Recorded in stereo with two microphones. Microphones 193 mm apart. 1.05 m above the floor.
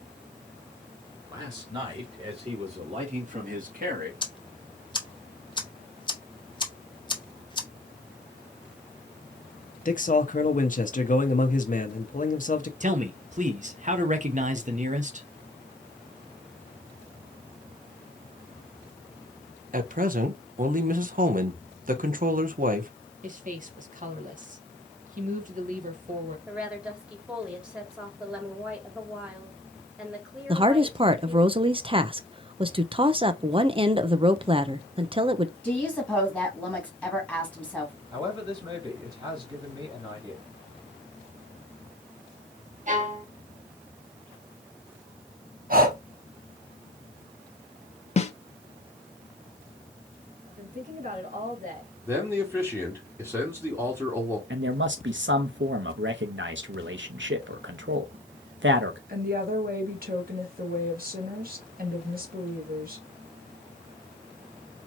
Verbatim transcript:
last night as he was alighting from his carriage. Dick saw Colonel Winchester going among his men and pulling himself to... Tell me, please, how to recognize the nearest? At present, only Missus Holman, the controller's wife. His face was colorless. He moved the lever forward. The rather dusky foliage sets off the lemon white of the wild, and the clear... The hardest part of Rosalie's task was to toss up one end of the rope ladder until it would... Do you suppose that lummox ever asked himself? However this may be, it has given me an idea. I've been thinking about it all day. Then the officiant ascends the altar alone. And there must be some form of recognized relationship or control. That or... And the other way betokeneth the way of sinners and of misbelievers.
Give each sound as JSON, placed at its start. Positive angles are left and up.
{"t": 1.3, "sound": "a man speaking", "side_deg": -20, "distance_m": 3.0}
{"t": 4.2, "sound": "ticking", "side_deg": 25, "distance_m": 0.8}
{"t": 9.8, "sound": "a man speaking", "side_deg": 45, "distance_m": 0.9}
{"t": 12.8, "sound": "a man speaking", "side_deg": -40, "distance_m": 0.8}
{"t": 19.7, "sound": "a man speaking", "side_deg": -45, "distance_m": 0.8}
{"t": 23.2, "sound": "a woman speaking", "side_deg": -40, "distance_m": 1.2}
{"t": 26.5, "sound": "a woman speaking", "side_deg": -5, "distance_m": 1.5}
{"t": 30.5, "sound": "a woman speaking", "side_deg": -30, "distance_m": 0.5}
{"t": 35.6, "sound": "a woman speaking", "side_deg": 0, "distance_m": 1.7}
{"t": 38.1, "sound": "a man speaking", "side_deg": -20, "distance_m": 3.0}
{"t": 42.9, "sound": "a violin", "side_deg": -40, "distance_m": 0.9}
{"t": 45.7, "sound": "breathing", "side_deg": -50, "distance_m": 0.9}
{"t": 48.2, "sound": "a snare drum", "side_deg": 35, "distance_m": 0.6}
{"t": 50.5, "sound": "a woman speaking", "side_deg": -45, "distance_m": 1.8}
{"t": 52.0, "sound": "a man speaking", "side_deg": -10, "distance_m": 1.5}
{"t": 54.5, "sound": "a man speaking", "side_deg": -75, "distance_m": 0.9}
{"t": 59.1, "sound": "a woman speaking", "side_deg": -50, "distance_m": 1.7}